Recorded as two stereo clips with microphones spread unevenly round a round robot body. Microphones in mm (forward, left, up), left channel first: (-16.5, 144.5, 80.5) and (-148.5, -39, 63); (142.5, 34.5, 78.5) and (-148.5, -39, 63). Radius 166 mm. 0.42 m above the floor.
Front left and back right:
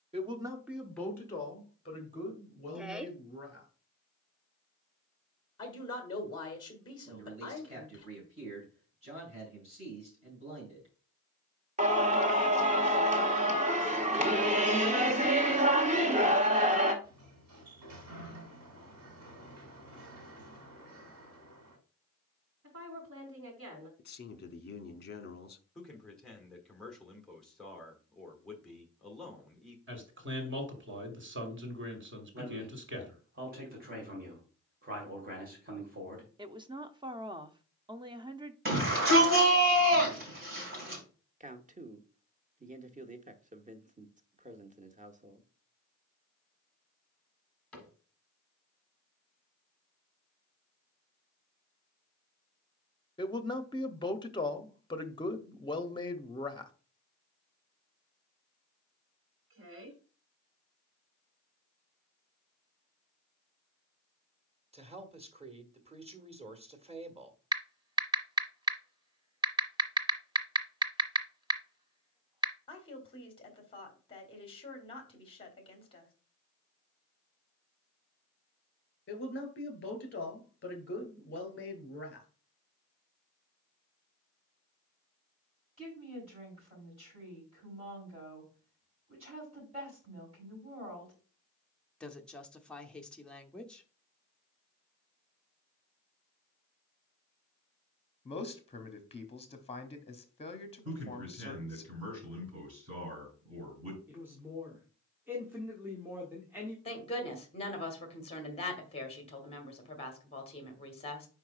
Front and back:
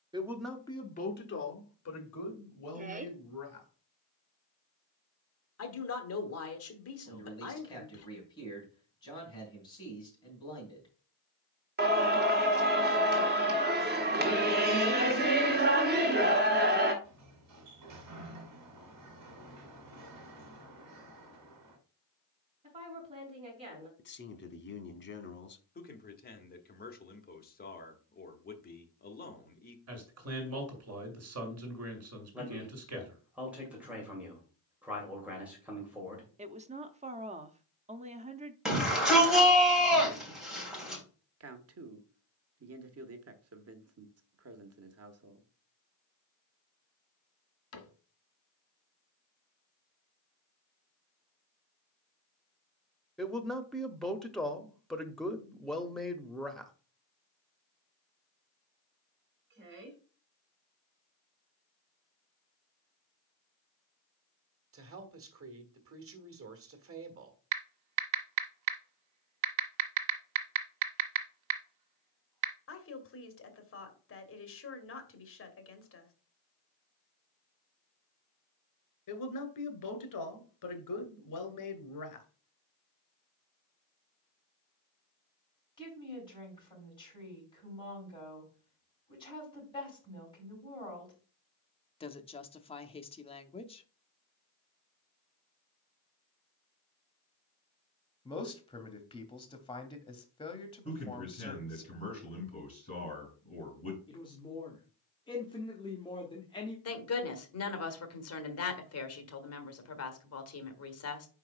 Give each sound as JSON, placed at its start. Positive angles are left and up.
{"t": 0.1, "sound": "a man speaking", "azimuth_deg": -110, "distance_m": 1.1}
{"t": 2.8, "sound": "a woman speaking", "azimuth_deg": 155, "distance_m": 0.9}
{"t": 5.6, "sound": "a man speaking", "azimuth_deg": -20, "distance_m": 1.4}
{"t": 7.0, "sound": "a man speaking", "azimuth_deg": -60, "distance_m": 3.5}
{"t": 11.8, "sound": "singing", "azimuth_deg": -145, "distance_m": 1.6}
{"t": 17.0, "sound": "a sliding door", "azimuth_deg": -130, "distance_m": 1.9}
{"t": 22.6, "sound": "a woman speaking", "azimuth_deg": -100, "distance_m": 3.5}
{"t": 24.0, "sound": "a man speaking", "azimuth_deg": 45, "distance_m": 1.0}
{"t": 25.8, "sound": "a man speaking", "azimuth_deg": -40, "distance_m": 1.3}
{"t": 29.9, "sound": "a man speaking", "azimuth_deg": -140, "distance_m": 2.5}
{"t": 32.3, "sound": "a man speaking", "azimuth_deg": -80, "distance_m": 2.0}
{"t": 36.4, "sound": "a woman speaking", "azimuth_deg": -145, "distance_m": 0.8}
{"t": 38.6, "sound": "a shout", "azimuth_deg": -80, "distance_m": 3.0}
{"t": 41.4, "sound": "a man speaking", "azimuth_deg": -170, "distance_m": 1.1}
{"t": 47.7, "sound": "a cupboard door", "azimuth_deg": -30, "distance_m": 1.3}
{"t": 53.2, "sound": "a man speaking", "azimuth_deg": 110, "distance_m": 0.8}
{"t": 59.5, "sound": "a woman speaking", "azimuth_deg": -115, "distance_m": 2.5}
{"t": 64.7, "sound": "a woman speaking", "azimuth_deg": -175, "distance_m": 1.6}
{"t": 67.5, "sound": "typing on a keyboard", "azimuth_deg": 160, "distance_m": 0.9}
{"t": 72.7, "sound": "a woman speaking", "azimuth_deg": -10, "distance_m": 1.7}
{"t": 79.1, "sound": "a man speaking", "azimuth_deg": 10, "distance_m": 2.0}
{"t": 85.8, "sound": "a woman speaking", "azimuth_deg": -60, "distance_m": 4.5}
{"t": 92.0, "sound": "a woman speaking", "azimuth_deg": -35, "distance_m": 0.7}
{"t": 98.2, "sound": "a man speaking", "azimuth_deg": 70, "distance_m": 1.0}
{"t": 100.8, "sound": "a man speaking", "azimuth_deg": -55, "distance_m": 5.0}
{"t": 104.1, "sound": "a man speaking", "azimuth_deg": -55, "distance_m": 1.3}
{"t": 106.8, "sound": "a woman speaking", "azimuth_deg": -10, "distance_m": 1.5}